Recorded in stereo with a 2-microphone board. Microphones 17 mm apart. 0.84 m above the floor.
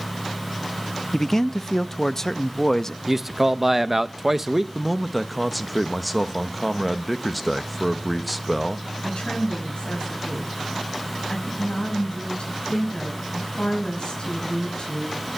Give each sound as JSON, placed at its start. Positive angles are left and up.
{"t": 1.1, "sound": "a man speaking", "side_deg": 25, "distance_m": 0.6}
{"t": 3.1, "sound": "a man speaking", "side_deg": -20, "distance_m": 0.7}
{"t": 4.8, "sound": "a man speaking", "side_deg": 0, "distance_m": 1.0}
{"t": 9.0, "sound": "a woman speaking", "side_deg": 65, "distance_m": 6.0}